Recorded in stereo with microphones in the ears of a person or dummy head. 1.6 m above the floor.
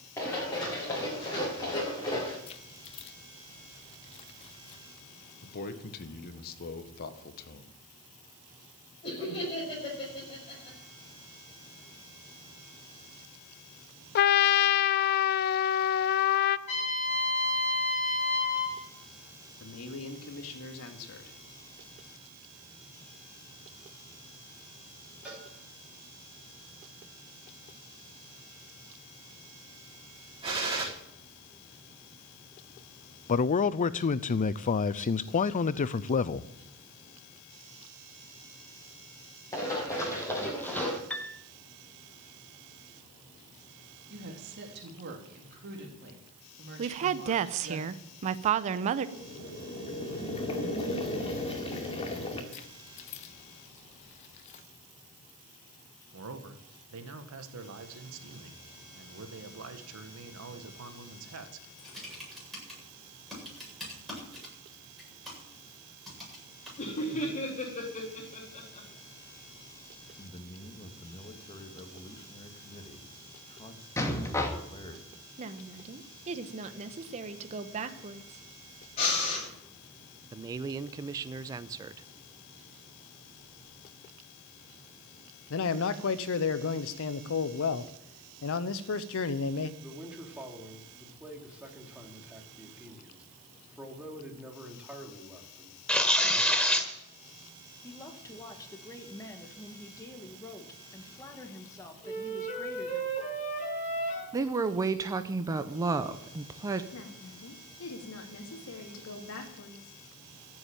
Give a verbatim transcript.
The boy continued in a slow, thoughtful tone. The Malian commissioners answered. But a world where two and two make five seems quite on a different level. You have set to work imprudently. We've had deaths here. My father and mother... Moreover, they now pass their lives in stealing, and were they obliged to remain always upon women's hats? In the name of the Military Revolutionary Committee, Constitution declared. Now, madam, it is not necessary to go backwards. The Malian commissioners answered. Then I am not quite sure they are going to stand the cold well, and on this first journey they may... The winter following, the plague a second time attacked the Athenians, for although it had never entirely left them, he loved to watch the great men of whom he daily wrote and flatter himself that he was greater than... They were away talking about love and pleasure. It is not necessary to go backwards.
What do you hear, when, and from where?
0.2 s running footsteps: 15° left (ahead or behind), 8.5 m; by 2.4 s 25° left (ahead or behind), 6.5 m
2.5 s keys jangling: 30° left (ahead or behind), 0.7 m
5.4 s a man speaking: 50° left (ahead or behind), 1.5 m
9.0 s laughter: 25° left (ahead or behind), 7 m
14.2 s a trumpet: 55° left (ahead or behind), 0.5 m
16.7 s a trumpet: 40° left (ahead or behind), 8 m
19.6 s a man speaking: 75° left (ahead or behind), 2 m
25.2 s a cowbell: 10° right (ahead or behind), 4 m
30.4 s a gunshot: 25° right (ahead or behind), 4 m
33.3 s a man speaking: 35° left (ahead or behind), 0.5 m
39.5 s running footsteps: 15° left (ahead or behind), 4.5 m; by 41.0 s 5° left (ahead or behind), 2.5 m
41.1 s a piano: 10° left (ahead or behind), 1.2 m
44.1 s a woman speaking: 60° right (ahead or behind), 3 m
46.8 s a woman speaking: 40° right (ahead or behind), 0.7 m
49.2 s boiling: 30° left (ahead or behind), 2 m
52.5 s keys jangling: 30° left (ahead or behind), 0.8 m
56.1 s a man speaking: 80° right, 1.7 m
61.8 s typing on a keyboard: centre (ahead or behind), 8.5 m
66.8 s laughter: 40° left (ahead or behind), 4 m
70.2 s a man speaking: 25° left (ahead or behind), 2 m
74.0 s a rattle: 15° left (ahead or behind), 2.5 m
75.4 s a woman speaking: 40° right (ahead or behind), 1.2 m
79.0 s breathing: 30° left (ahead or behind), 8.5 m
80.3 s a man speaking: 25° right (ahead or behind), 0.7 m
85.5 s a man speaking: 70° left (ahead or behind), 0.9 m
89.8 s a man speaking: 10° right (ahead or behind), 3 m
95.9 s tearing paper: 5° left (ahead or behind), 1.4 m
97.8 s a woman speaking: 15° left (ahead or behind), 2 m
102.0 s a flute: 35° left (ahead or behind), 6.5 m
104.3 s a woman speaking: 20° right (ahead or behind), 0.6 m
106.9 s a woman speaking: 80° left, 2.5 m